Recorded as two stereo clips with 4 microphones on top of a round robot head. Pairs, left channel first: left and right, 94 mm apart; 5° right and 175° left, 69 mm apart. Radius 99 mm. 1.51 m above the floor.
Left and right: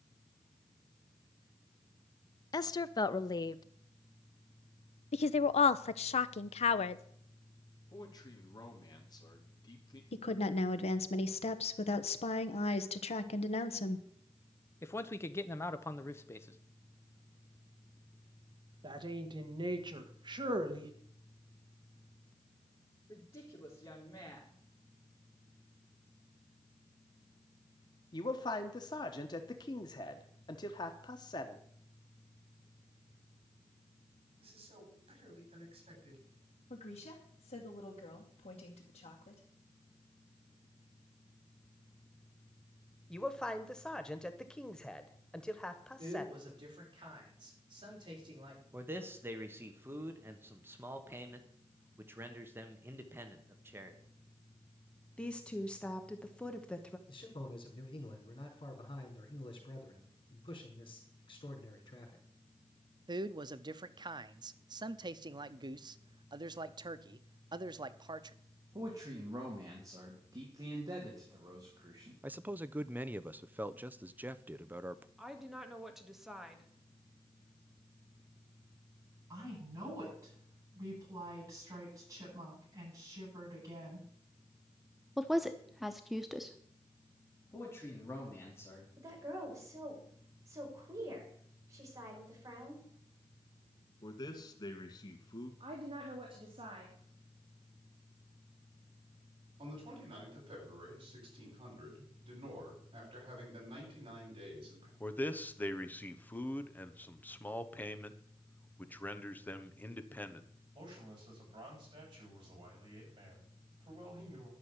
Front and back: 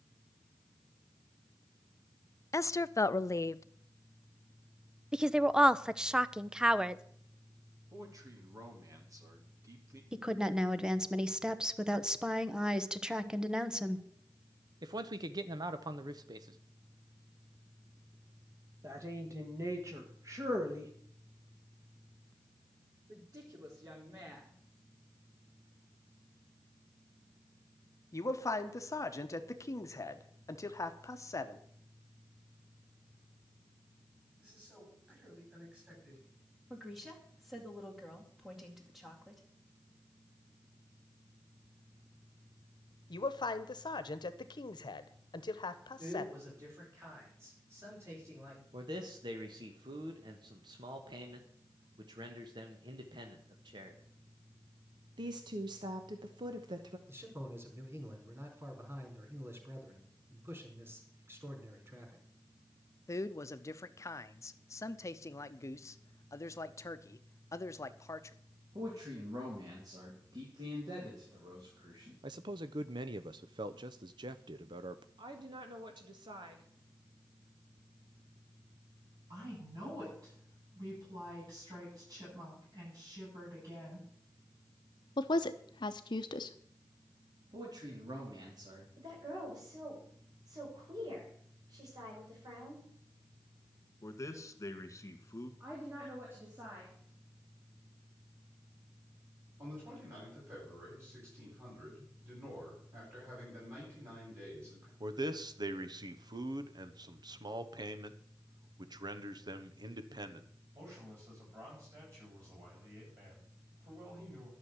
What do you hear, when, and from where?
2.5 s a woman speaking: 40° left, 0.6 m
5.1 s a woman speaking: 95° left, 0.6 m
7.9 s a man speaking: 135° left, 3 m
10.1 s a woman speaking: 95° left, 1.1 m
14.8 s a man speaking: 155° left, 0.8 m
18.8 s a woman speaking: 130° right, 1.7 m
23.1 s a woman speaking: 145° left, 4 m
28.1 s a man speaking: 40° left, 1.0 m
34.4 s a man speaking: 115° right, 8.5 m
36.7 s a woman speaking: 95° left, 2.5 m
43.1 s a man speaking: 5° left, 1.0 m
46.0 s a man speaking: 130° right, 6 m
48.7 s a man speaking: 155° right, 1.3 m
55.2 s a woman speaking: 170° left, 1.0 m
57.1 s a man speaking: 125° left, 5 m
63.1 s a man speaking: 50° right, 0.7 m
68.7 s a man speaking: 145° right, 3 m
72.2 s a man speaking: 160° right, 0.6 m
75.2 s a woman speaking: 175° right, 2 m
79.3 s a woman speaking: 145° right, 9 m
85.2 s a woman speaking: straight ahead, 0.7 m
87.5 s a man speaking: 155° left, 4 m
89.0 s a woman speaking: 145° right, 5.5 m
94.0 s a man speaking: 40° left, 2 m
95.6 s a woman speaking: 120° right, 3 m
99.6 s a man speaking: 125° right, 8.5 m
105.0 s a man speaking: 160° left, 1.3 m
110.8 s a man speaking: 130° right, 9 m